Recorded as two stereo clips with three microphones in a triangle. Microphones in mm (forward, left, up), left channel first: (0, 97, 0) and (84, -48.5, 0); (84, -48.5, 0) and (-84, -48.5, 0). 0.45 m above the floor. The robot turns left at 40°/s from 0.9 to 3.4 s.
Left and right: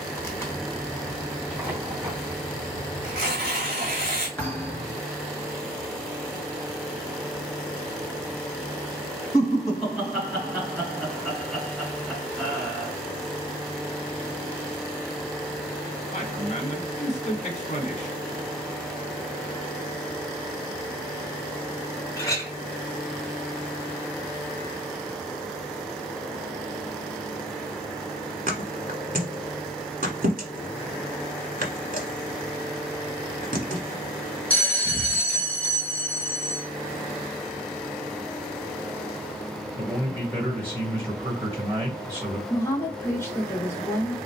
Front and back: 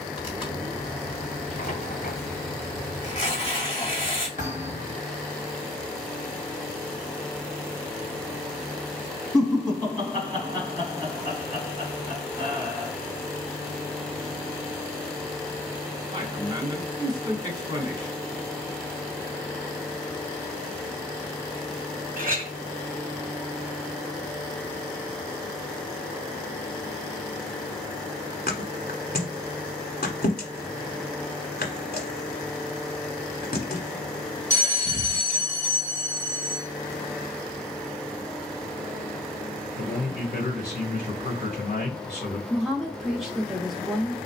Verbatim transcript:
I command an instant explanation. It won't be better to see Mister Parker tonight, so that Muhammad preached that there was one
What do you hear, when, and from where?
0.2 s tearing paper: 50° left, 1.5 m; by 4.3 s 50° right, 1.5 m
4.4 s a thud: 35° left, 2.5 m
9.3 s laughter: 25° left, 2.5 m
16.1 s a man speaking: 125° left, 1.2 m
22.2 s a clink: 175° right, 0.9 m
28.5 s a thud: 25° right, 1.2 m
34.5 s a bell: 40° left, 1.4 m
39.8 s a man speaking: 10° left, 1.7 m
42.5 s a woman speaking: 95° left, 0.7 m